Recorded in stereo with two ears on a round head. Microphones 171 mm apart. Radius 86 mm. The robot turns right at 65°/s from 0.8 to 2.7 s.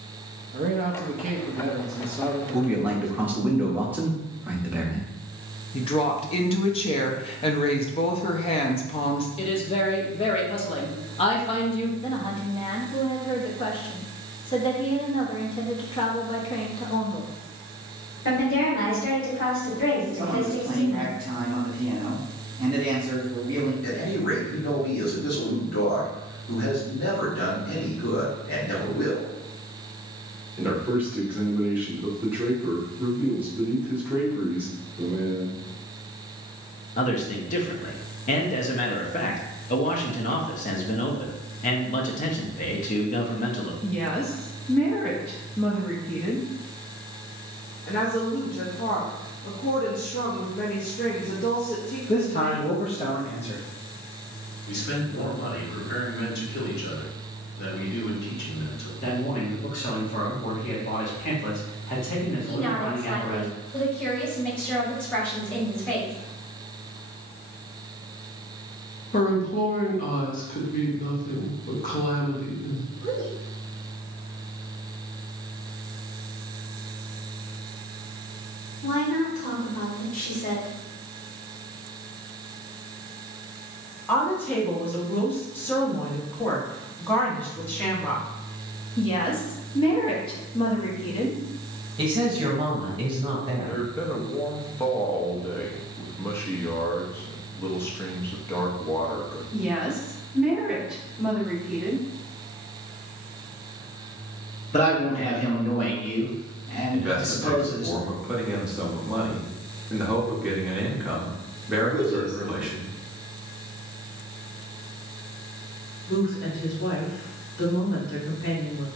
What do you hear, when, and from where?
0.5 s a man speaking: 100° right, 0.5 m; by 3.5 s 25° left, 0.5 m
2.5 s a man speaking: centre (ahead or behind), 0.8 m; by 5.1 s 10° right (ahead or behind), 0.8 m
5.7 s a woman speaking: 30° left (ahead or behind), 0.5 m
9.4 s a woman speaking: 30° left (ahead or behind), 0.7 m
12.0 s a woman speaking: 25° left (ahead or behind), 0.7 m
18.2 s a woman speaking: 50° left (ahead or behind), 1.8 m
20.1 s a man speaking: 25° right (ahead or behind), 1.4 m
23.8 s a man speaking: 55° left (ahead or behind), 1.5 m
30.6 s a man speaking: 10° right (ahead or behind), 0.9 m
37.0 s a man speaking: 40° left (ahead or behind), 0.7 m
43.8 s a woman speaking: 10° left (ahead or behind), 0.6 m
47.9 s a woman speaking: 45° left (ahead or behind), 0.8 m
52.1 s a man speaking: 35° left (ahead or behind), 0.6 m
54.7 s a man speaking: 60° left (ahead or behind), 1.5 m
59.0 s a man speaking: 45° left (ahead or behind), 1.4 m
62.5 s a woman speaking: 5° left (ahead or behind), 1.5 m
69.1 s a woman speaking: 45° left (ahead or behind), 1.0 m
73.0 s a woman speaking: 40° left (ahead or behind), 1.5 m
78.8 s a woman speaking: 45° left (ahead or behind), 1.8 m
84.1 s a woman speaking: 10° left (ahead or behind), 0.9 m
89.0 s a woman speaking: 25° left (ahead or behind), 0.8 m
92.0 s a man speaking: 25° right (ahead or behind), 1.1 m
93.7 s a man speaking: 15° left (ahead or behind), 0.6 m
99.5 s a woman speaking: 5° right (ahead or behind), 0.9 m
104.7 s a man speaking: 35° left (ahead or behind), 1.2 m
106.9 s a man speaking: 5° right (ahead or behind), 0.9 m
111.8 s a woman speaking: 50° left (ahead or behind), 1.2 m
116.1 s a woman speaking: 55° left (ahead or behind), 1.7 m